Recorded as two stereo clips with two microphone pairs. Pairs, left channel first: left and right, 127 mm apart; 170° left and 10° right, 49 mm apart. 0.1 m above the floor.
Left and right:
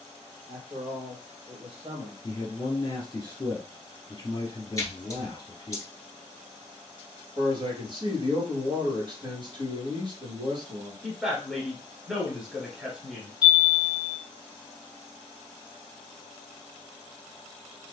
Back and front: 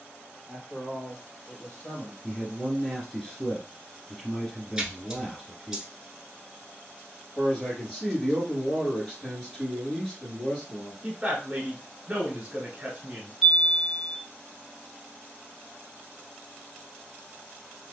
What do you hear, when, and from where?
0.5 s a man speaking: 100° right, 1.9 m; by 2.1 s 125° right, 2.5 m
2.2 s a man speaking: 90° left, 1.5 m
4.8 s a splash: 55° left, 1.1 m
7.4 s a man speaking: 100° right, 2 m
11.0 s a man speaking: 15° right, 1.7 m
13.4 s a chime: 105° right, 2 m